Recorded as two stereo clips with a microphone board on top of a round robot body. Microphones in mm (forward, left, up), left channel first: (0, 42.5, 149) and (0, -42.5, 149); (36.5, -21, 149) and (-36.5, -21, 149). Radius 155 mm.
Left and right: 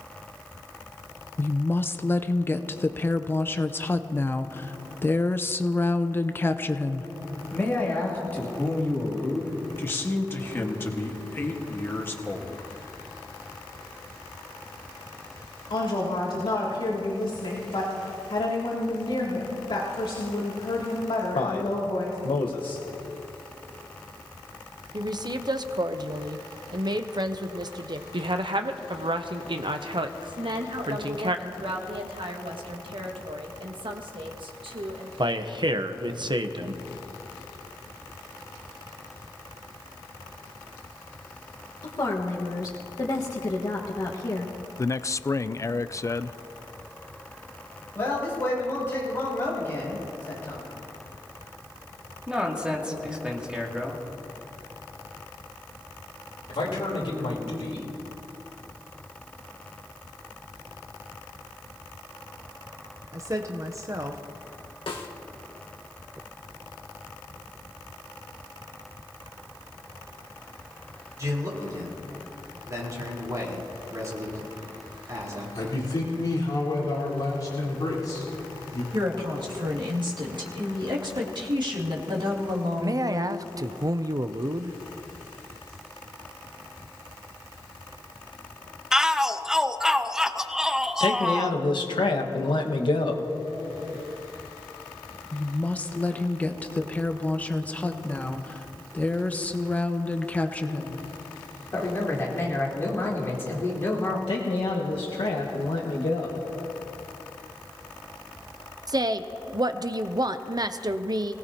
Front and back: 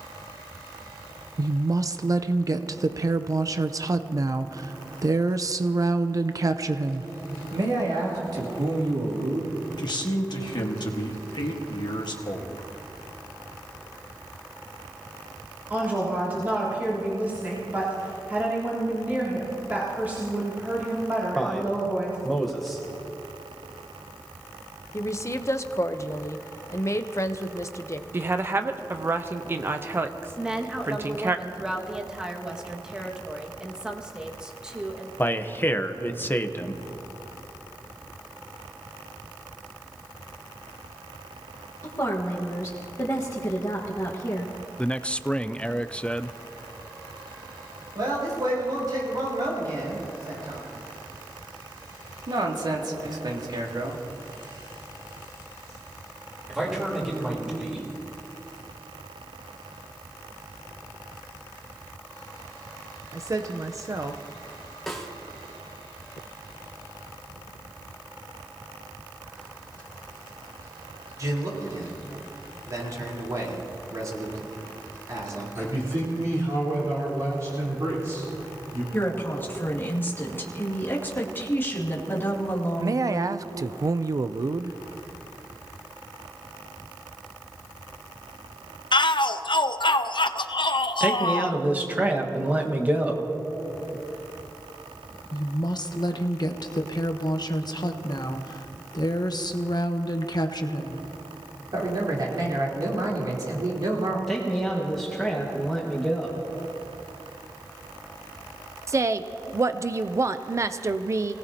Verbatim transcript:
We must let him get to the Père Blanchard's hut now. There, surround and capture him. May I ask to whom you allude? You seem to him to be eight years old. Enjolras did not appear to be listening, but had anyone been near him, that person would have heard him mutter in a low voice. Moses. He received us cordially and made friends with Mister Dick. He had a habit of writing in italics, men printing characters throughout the entire Western Territory, in some states, two and by a hair, it saved him. Farm laborers, the best he could adopt about here. The next spring, Eric said. Well, this way we won't take the wrong road again, said Tom. Nonsense, exclaimed Scarecrow. If I turn to get my duty, I said to myself, Jim looked at him, then turned away, resolutely, as I... I bethink me how at our last embrace... Here I paused for an instant, in the expectation that Madame Lalonde... May I ask to whom you allude? Ow! Ow! Ow! Ow! Ow! Take me out of this trap and let me go. You must let him get to the Père Blanchard's hut now. There, surround and capture him. But remember that men are at no monuments and leave no mark. Take me out of this trap and let me go. Say, what do you want, Master Reed?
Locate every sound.
1.4 s a woman speaking: 150° left, 0.7 m
7.5 s a man speaking: 160° left, 3 m
9.8 s a man speaking: 25° left, 1.6 m
15.7 s a woman speaking: 110° left, 3.5 m
21.4 s a man speaking: 90° left, 1.2 m
24.9 s a woman speaking: 50° right, 0.8 m
28.1 s a woman speaking: 120° right, 0.8 m
30.4 s a woman speaking: 100° right, 1.8 m
35.2 s a man speaking: 65° right, 1.0 m
41.8 s a woman speaking: 50° left, 1.6 m
44.8 s a man speaking: 65° left, 0.6 m
48.0 s a man speaking: 150° left, 7 m
52.3 s a man speaking: 170° right, 2.5 m
56.5 s a man speaking: 100° left, 3.5 m
63.1 s a woman speaking: 140° right, 0.8 m
64.9 s a snare drum: 85° left, 1.7 m
71.2 s a man speaking: 140° right, 4.5 m
75.5 s a man speaking: 135° left, 4 m
78.9 s a woman speaking: 65° right, 2.5 m
82.8 s a man speaking: 135° right, 0.5 m
88.9 s a shout: 5° right, 0.7 m
91.0 s a man speaking: 110° left, 1.6 m
95.3 s a woman speaking: 20° left, 1.2 m
101.7 s a man speaking: 150° left, 3.5 m
104.3 s a man speaking: 85° left, 1.7 m
108.9 s a woman speaking: 130° right, 0.5 m